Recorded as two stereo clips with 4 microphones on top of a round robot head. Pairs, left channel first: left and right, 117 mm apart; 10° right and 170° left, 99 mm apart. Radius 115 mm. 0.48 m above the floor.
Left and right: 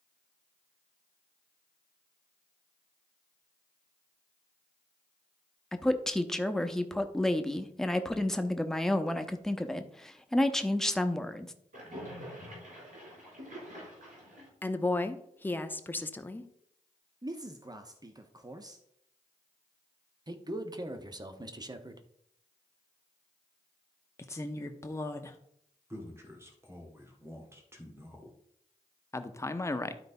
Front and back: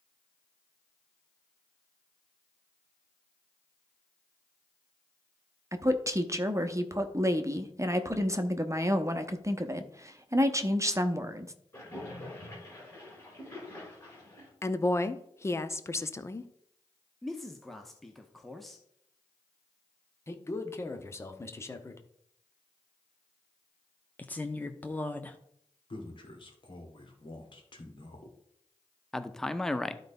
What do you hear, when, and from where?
5.7 s a woman speaking: 175° left, 0.9 m
11.7 s a splash: 80° right, 4 m
14.6 s a woman speaking: 30° left, 0.8 m
17.2 s a man speaking: 100° right, 0.9 m
20.3 s a man speaking: 60° right, 1.0 m
24.2 s a woman speaking: 45° left, 0.8 m
25.9 s a man speaking: 25° right, 2 m
29.1 s a man speaking: 70° left, 0.8 m